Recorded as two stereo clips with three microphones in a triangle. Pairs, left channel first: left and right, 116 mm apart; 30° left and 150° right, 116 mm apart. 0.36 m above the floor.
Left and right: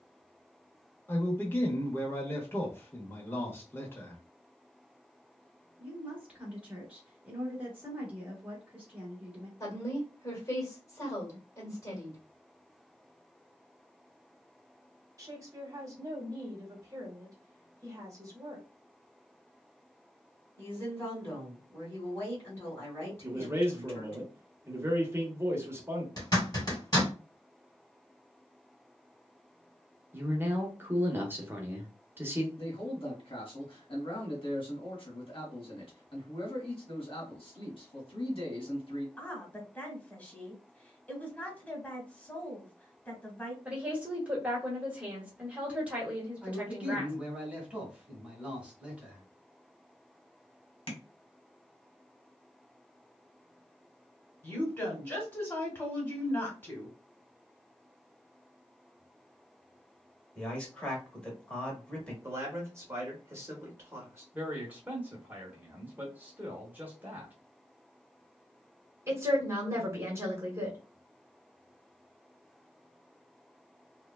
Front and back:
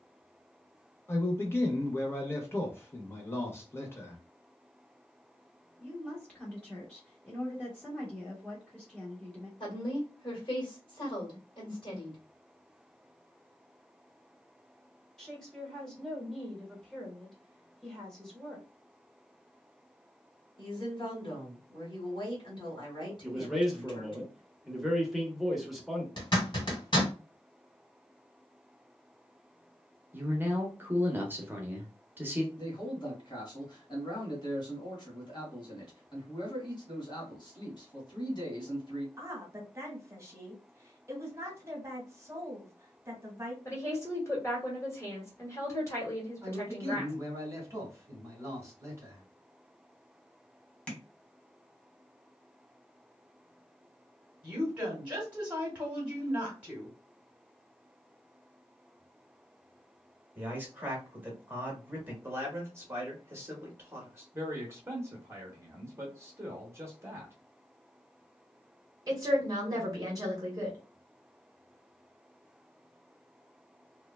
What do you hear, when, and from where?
1.1 s a man speaking: 55° left, 0.8 m
5.8 s a woman speaking: 35° right, 1.2 m
9.6 s a woman speaking: 40° left, 1.4 m
15.2 s a woman speaking: 55° right, 1.0 m
20.6 s a woman speaking: 35° left, 1.7 m
23.2 s a man speaking: 65° right, 0.9 m
26.2 s a zipper: 50° left, 1.9 m
30.1 s a man speaking: 120° right, 0.8 m
32.6 s a man speaking: 70° left, 1.3 m
39.2 s a woman speaking: 160° left, 1.0 m
43.6 s a woman speaking: 20° right, 1.3 m
46.4 s a man speaking: 155° right, 1.3 m
50.9 s tapping: 105° left, 1.2 m
54.4 s a woman speaking: 140° left, 1.4 m
60.4 s a man speaking: 160° left, 1.1 m
62.2 s a man speaking: 120° right, 1.1 m
64.3 s a man speaking: 140° right, 0.9 m
69.1 s a woman speaking: 135° right, 1.5 m